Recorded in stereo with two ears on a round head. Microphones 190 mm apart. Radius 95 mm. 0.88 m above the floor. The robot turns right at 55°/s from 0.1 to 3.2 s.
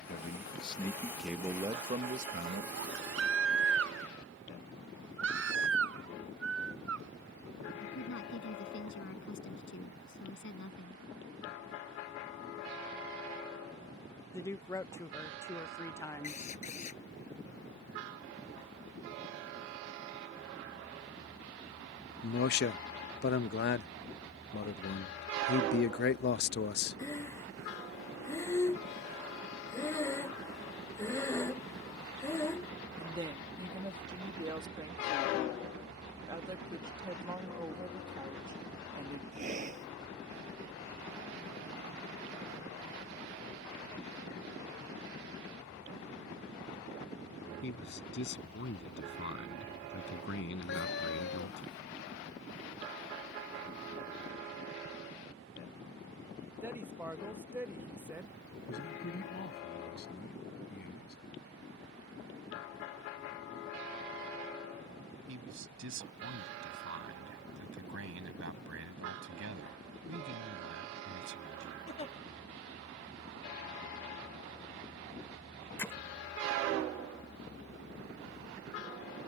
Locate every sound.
0.1 s a man speaking: 120° left; by 2.6 s 105° right
2.7 s a baby crying: 50° right (ahead or behind); by 7.7 s 75° right (ahead or behind)
7.8 s a woman speaking: 65° left (ahead or behind)
14.3 s a man speaking: 15° left (ahead or behind)
16.2 s a drill: 35° left (ahead or behind)
22.2 s a man speaking: 50° left (ahead or behind)
27.0 s breathing: 15° left (ahead or behind)
33.0 s a woman speaking: 20° right (ahead or behind)
39.3 s breathing: 40° right (ahead or behind)
47.6 s a man speaking: 60° left (ahead or behind)
50.6 s a cat meowing: 60° left (ahead or behind)
56.6 s a man speaking: 10° right (ahead or behind)
58.7 s a man speaking: 55° left (ahead or behind)
65.3 s a man speaking: 75° right (ahead or behind)
71.9 s a giggle: 30° left (ahead or behind)
75.8 s hammering: 10° left (ahead or behind)